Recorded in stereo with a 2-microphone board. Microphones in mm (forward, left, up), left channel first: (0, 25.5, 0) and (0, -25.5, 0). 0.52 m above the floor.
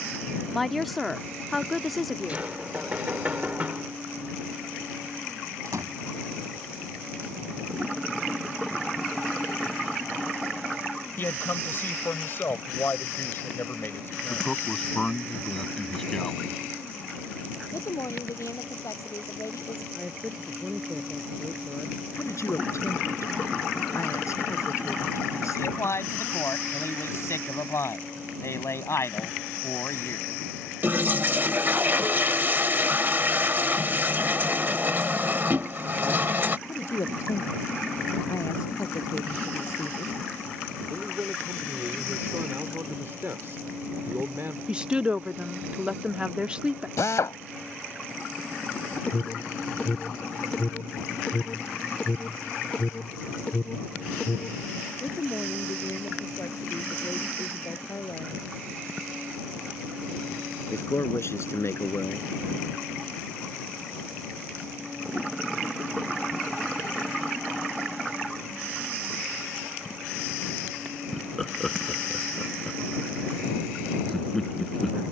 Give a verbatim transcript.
My dear sir, how good this is of you. He had come to see for himself why the goose had never made its appearance. The cook was burned to death in his galley. With the morning began the perplexities of Lady Isabel. I have fixed the twenty-fourth yesterday, George. Couldn't you have attended? I asked as the truth. He applied to the court when he was sick of applying. They lay idle for years. Couldn't you have attended? I asked hesitating to be seated. Only when accompanying his son out onto the steps. The old man... He stood over them to let them have their sleep back. With the morning began the perplexities of Lady Isabel Carlyle. If Gore wishes to make a will,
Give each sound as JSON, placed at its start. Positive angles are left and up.
{"t": 0.5, "sound": "a woman speaking", "side_deg": 0}
{"t": 2.3, "sound": "knocking", "side_deg": -30}
{"t": 5.7, "sound": "a door slam", "side_deg": -75}
{"t": 11.2, "sound": "a man speaking", "side_deg": 45}
{"t": 14.3, "sound": "a man speaking", "side_deg": 10}
{"t": 17.7, "sound": "a woman speaking", "side_deg": 80}
{"t": 19.9, "sound": "a man speaking", "side_deg": -15}
{"t": 22.2, "sound": "a woman speaking", "side_deg": 75}
{"t": 25.6, "sound": "a man speaking", "side_deg": 60}
{"t": 30.8, "sound": "a toilet flushing", "side_deg": -40}
{"t": 36.7, "sound": "a woman speaking", "side_deg": 75}
{"t": 40.9, "sound": "a man speaking", "side_deg": -50}
{"t": 44.7, "sound": "a woman speaking", "side_deg": -20}
{"t": 47.0, "sound": "a drill", "side_deg": 80}
{"t": 49.1, "sound": "an alarm", "side_deg": 25}
{"t": 55.0, "sound": "a woman speaking", "side_deg": 60}
{"t": 60.7, "sound": "a man speaking", "side_deg": 60}
{"t": 71.1, "sound": "laughter", "side_deg": 5}